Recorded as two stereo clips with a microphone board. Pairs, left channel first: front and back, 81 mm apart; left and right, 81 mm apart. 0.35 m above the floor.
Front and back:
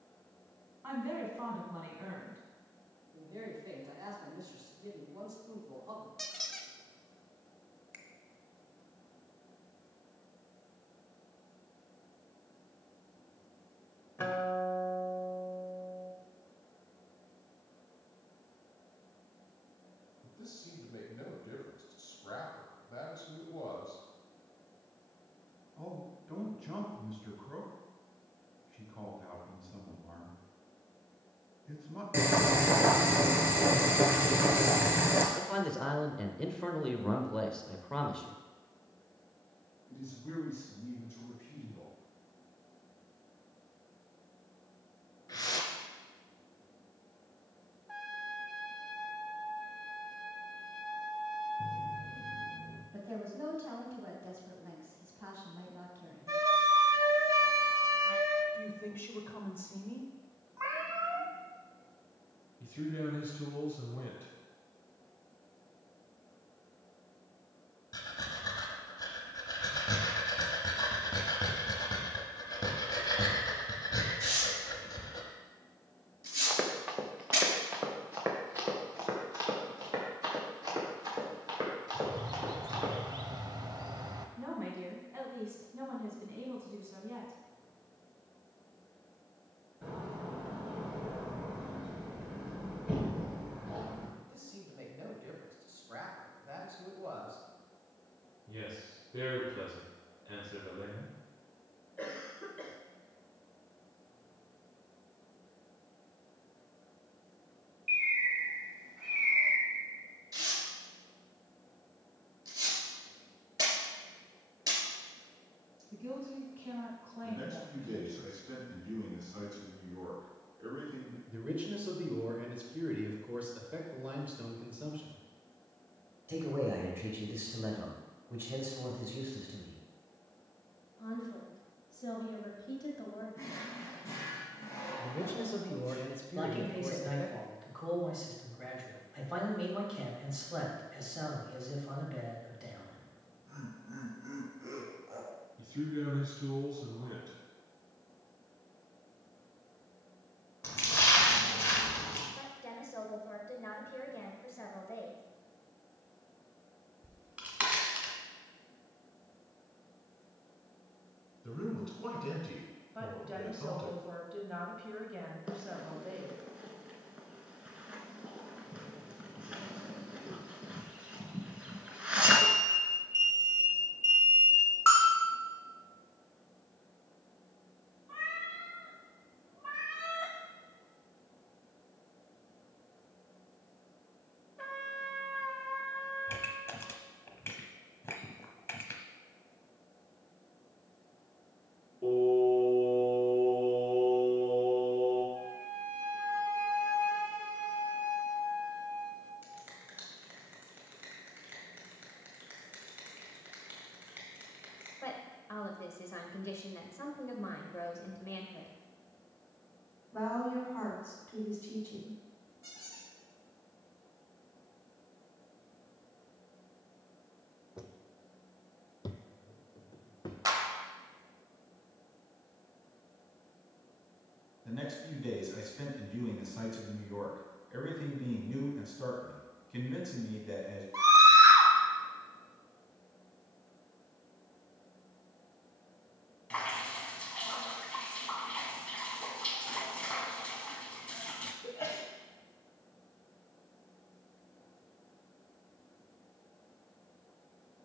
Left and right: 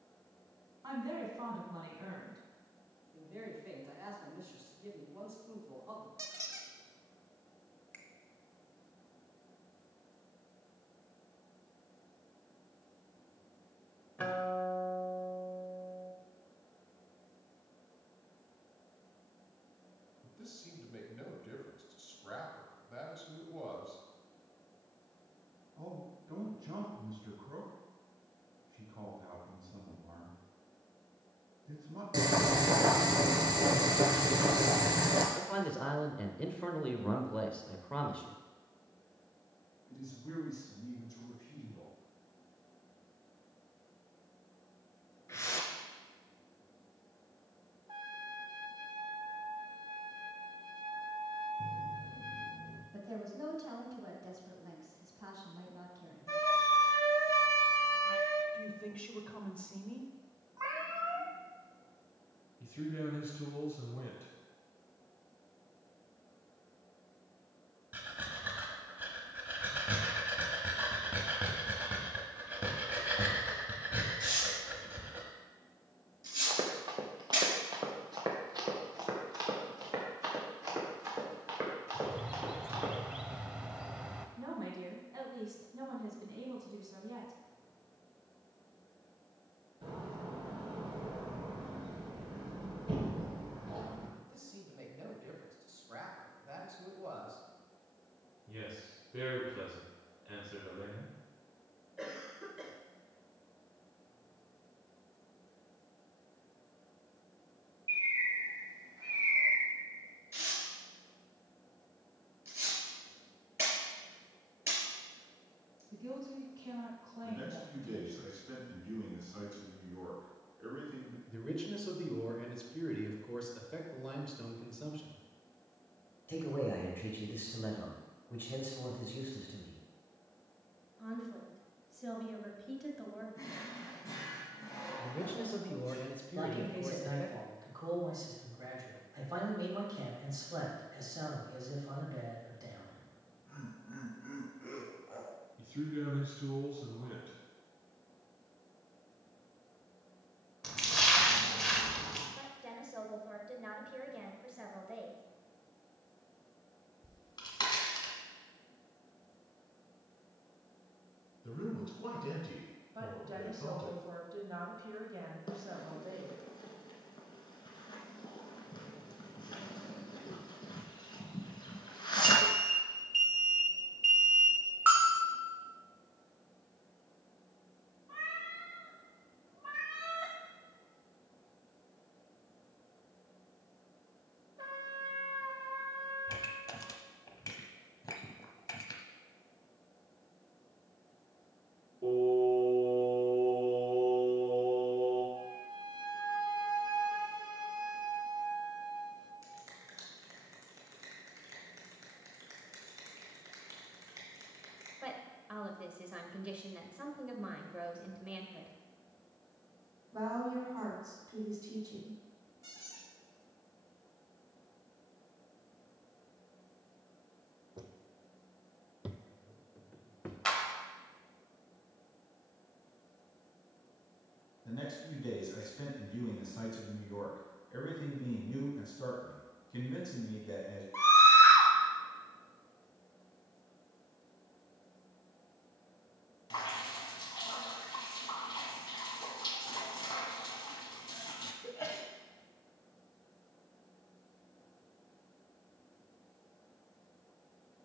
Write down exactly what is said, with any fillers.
I'm very fond of money earned. Being very faint, I asked my mistress to give me one spoonful of it. But this seemed to make no difference to Scrapper. That is who it was. "Oh, don't jump, Mister Crook," she called out in some alarm. "It's my..." You'll find this island an infernally rum place, I promise you. It is wearisome even to repeat it all. But there was no telling to what desperate lengths his passion might not carry him. Do you think she would come and see me? He threw down his tools and went. No, my dear. At least, no one has been able to do so yet. But this seemed to make no difference to Scrapper. That is who it was. "Yes, very pleasant," answered Elena. The guilty cannot claim that... The next few days I spent in viewing the sights of New York. Everything... The richness of the ore and its purity, of course, affect the limestone consumption. Take away, I entreat you, this stiletto, which henceforth is useless to me. Anfu, Sylvia repeated the word. The richness of the ore and its purity, Blacking of days course, at nightfall to cool my system gradually. I finally made my camp and slept as soundly as if on a bed of down. He threw down his tools and went. But Dennis Oglethorpe did not appear again for several days. The room looks quite empty. But oh, Dennis Oglethorpe did not appear again for several days. But all of this is on condition that something of mine grows into manhood. Bow your hearts to his teaching. The next few days I spent in viewing the sights of New York, everything being new and startling, convincing me that as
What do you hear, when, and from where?
0.8 s a woman speaking: 120° right, 2.5 m
3.1 s a man speaking: 150° right, 2.5 m
6.2 s a squeak: 85° right, 0.8 m
7.9 s a finger snap: 140° left, 0.8 m
14.2 s a guitar: 30° left, 1.2 m
20.2 s a man speaking: straight ahead, 2 m
25.8 s a man speaking: 90° right, 2.5 m
32.1 s boiling: 120° right, 1.4 m
35.4 s a man speaking: 55° left, 0.8 m
39.9 s a man speaking: 55° left, 3 m
45.3 s a whoosh: 35° left, 1.1 m
47.9 s a trumpet: 90° right, 0.5 m
51.6 s footsteps: 65° left, 1.0 m; by 52.8 s 80° left, 3 m
52.9 s a woman speaking: 125° right, 2.5 m
56.3 s a flute: 135° left, 0.7 m
58.5 s a woman speaking: 25° left, 1.0 m
60.6 s a cat meowing: 130° right, 1.5 m
62.6 s a man speaking: 50° left, 1.5 m
67.9 s breathing: 25° right, 1.3 m
74.2 s tearing paper: 125° right, 4 m
76.5 s running footsteps: 95° right, 1.4 m; by 82.9 s 145° right, 4 m
81.9 s a bird: 165° right, 0.7 m
84.4 s a woman speaking: 125° right, 2.5 m
89.8 s a door slam: 105° right, 4 m
94.2 s a man speaking: 130° right, 2 m
98.5 s a man speaking: 150° right, 2.5 m
102.0 s a cough: 20° right, 1.5 m
107.9 s a bird: 100° right, 3 m
110.3 s tearing paper: 145° right, 3.5 m
115.9 s a woman speaking: 120° right, 2.5 m
117.2 s a man speaking: 140° right, 3 m
121.3 s a man speaking: 155° left, 1.5 m
126.3 s a man speaking: 140° left, 1.7 m
131.0 s a woman speaking: straight ahead, 1.6 m
133.3 s a drawer: 45° left, 2.0 m
135.0 s a man speaking: 35° left, 1.3 m
136.3 s a man speaking: 100° right, 2 m
142.9 s laughter: 150° left, 2.0 m
145.6 s a man speaking: 150° right, 3.5 m
150.6 s a splash: 10° left, 1.2 m
152.4 s a woman speaking: 25° right, 1.1 m
157.0 s a crack: 105° left, 1.8 m
161.4 s a man speaking: 85° left, 3 m
162.9 s a woman speaking: 105° right, 2 m
165.5 s a bird: 105° left, 1.1 m
172.2 s an alarm: straight behind, 1.2 m
174.9 s a bell: 35° right, 1.4 m
178.1 s a cat meowing: 120° right, 4.5 m
184.6 s a trumpet: 80° right, 0.9 m
186.3 s a pop: 55° left, 0.8 m
192.0 s singing: 115° right, 4 m
195.3 s a flute: 70° right, 1.7 m
199.4 s a finger snap: 125° right, 1.8 m
205.0 s a woman speaking: 25° right, 1.2 m
210.1 s a woman speaking: 70° right, 1.9 m
212.6 s a squeak: 135° right, 3 m
217.8 s footsteps: 105° right, 0.8 m; by 220.3 s 20° left, 1.3 m
220.4 s a clap: 170° left, 1.2 m
224.7 s a man speaking: 90° left, 3 m
230.9 s a scream: 140° left, 1.5 m
236.5 s dripping: 75° left, 0.8 m
241.6 s a sneeze: 45° left, 1.5 m